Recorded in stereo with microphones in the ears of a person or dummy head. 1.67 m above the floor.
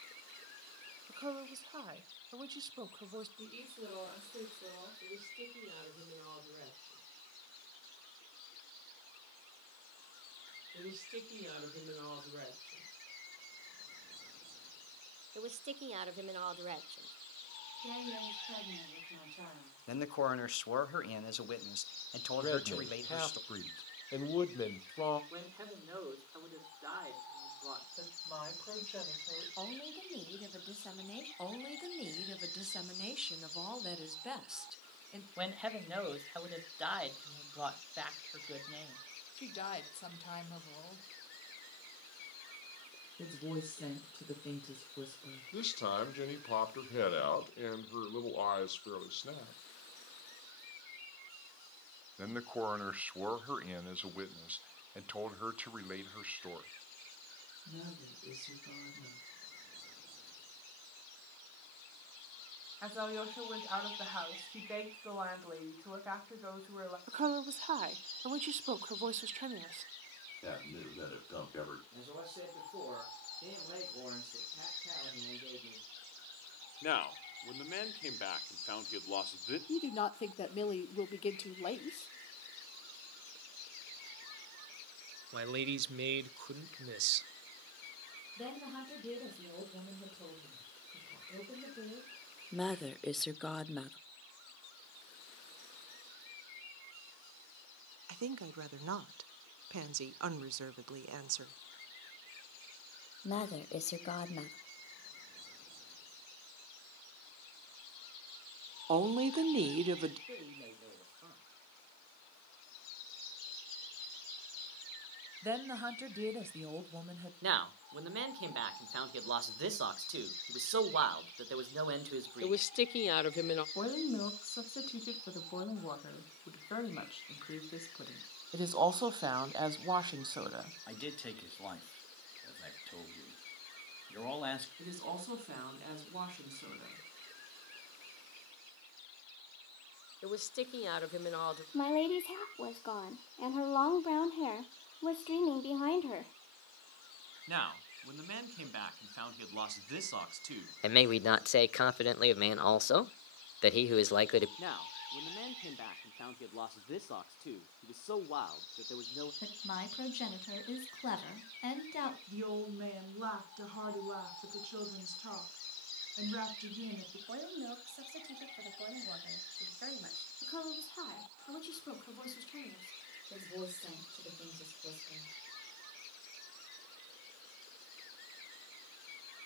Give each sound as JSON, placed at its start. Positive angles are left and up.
{"t": 1.1, "sound": "a woman speaking", "side_deg": -20, "distance_m": 0.9}
{"t": 3.4, "sound": "a woman speaking", "side_deg": -30, "distance_m": 7.0}
{"t": 5.0, "sound": "a woman speaking", "side_deg": -40, "distance_m": 5.0}
{"t": 10.7, "sound": "a woman speaking", "side_deg": -45, "distance_m": 6.5}
{"t": 15.3, "sound": "a woman speaking", "side_deg": -35, "distance_m": 0.7}
{"t": 17.8, "sound": "a woman speaking", "side_deg": -45, "distance_m": 8.5}
{"t": 19.9, "sound": "a man speaking", "side_deg": 80, "distance_m": 1.0}
{"t": 22.4, "sound": "a man speaking", "side_deg": 20, "distance_m": 0.8}
{"t": 25.3, "sound": "a man speaking", "side_deg": -15, "distance_m": 4.5}
{"t": 28.0, "sound": "a woman speaking", "side_deg": 5, "distance_m": 8.0}
{"t": 29.6, "sound": "a woman speaking", "side_deg": 5, "distance_m": 1.8}
{"t": 31.4, "sound": "a woman speaking", "side_deg": -5, "distance_m": 1.5}
{"t": 35.4, "sound": "a man speaking", "side_deg": -5, "distance_m": 2.0}
{"t": 39.4, "sound": "a woman speaking", "side_deg": 30, "distance_m": 2.0}
{"t": 43.2, "sound": "a woman speaking", "side_deg": 10, "distance_m": 2.5}
{"t": 45.5, "sound": "a man speaking", "side_deg": 60, "distance_m": 1.3}
{"t": 52.2, "sound": "a man speaking", "side_deg": -5, "distance_m": 0.8}
{"t": 57.6, "sound": "a woman speaking", "side_deg": -55, "distance_m": 7.5}
{"t": 62.8, "sound": "a woman speaking", "side_deg": -5, "distance_m": 2.0}
{"t": 67.1, "sound": "a woman speaking", "side_deg": -40, "distance_m": 0.5}
{"t": 70.4, "sound": "a man speaking", "side_deg": 15, "distance_m": 6.5}
{"t": 71.9, "sound": "a man speaking", "side_deg": -25, "distance_m": 5.0}
{"t": 76.8, "sound": "a man speaking", "side_deg": 40, "distance_m": 0.7}
{"t": 79.7, "sound": "a woman speaking", "side_deg": 35, "distance_m": 0.8}
{"t": 85.3, "sound": "a man speaking", "side_deg": -55, "distance_m": 0.7}
{"t": 88.4, "sound": "a woman speaking", "side_deg": 0, "distance_m": 6.5}
{"t": 92.5, "sound": "a woman speaking", "side_deg": 0, "distance_m": 0.6}
{"t": 98.1, "sound": "a woman speaking", "side_deg": -75, "distance_m": 0.6}
{"t": 103.2, "sound": "a woman speaking", "side_deg": 35, "distance_m": 1.0}
{"t": 108.9, "sound": "a woman speaking", "side_deg": -30, "distance_m": 0.5}
{"t": 110.3, "sound": "a man speaking", "side_deg": -20, "distance_m": 3.5}
{"t": 115.4, "sound": "a woman speaking", "side_deg": -10, "distance_m": 1.1}
{"t": 117.4, "sound": "a man speaking", "side_deg": -70, "distance_m": 1.5}
{"t": 122.4, "sound": "a woman speaking", "side_deg": 45, "distance_m": 0.6}
{"t": 123.8, "sound": "a woman speaking", "side_deg": 30, "distance_m": 1.9}
{"t": 128.5, "sound": "a woman speaking", "side_deg": -20, "distance_m": 1.0}
{"t": 130.9, "sound": "a man speaking", "side_deg": 5, "distance_m": 2.0}
{"t": 134.8, "sound": "a woman speaking", "side_deg": -55, "distance_m": 3.5}
{"t": 140.2, "sound": "a woman speaking", "side_deg": 60, "distance_m": 0.8}
{"t": 141.7, "sound": "a woman speaking", "side_deg": 30, "distance_m": 0.7}
{"t": 147.5, "sound": "a man speaking", "side_deg": -85, "distance_m": 1.2}
{"t": 150.8, "sound": "a man speaking", "side_deg": 70, "distance_m": 0.5}
{"t": 154.6, "sound": "a man speaking", "side_deg": 55, "distance_m": 0.7}
{"t": 159.4, "sound": "a woman speaking", "side_deg": 50, "distance_m": 1.9}
{"t": 162.3, "sound": "a woman speaking", "side_deg": -85, "distance_m": 4.0}
{"t": 167.3, "sound": "a woman speaking", "side_deg": -60, "distance_m": 2.0}
{"t": 170.4, "sound": "a woman speaking", "side_deg": 20, "distance_m": 4.0}
{"t": 173.3, "sound": "a woman speaking", "side_deg": -5, "distance_m": 7.0}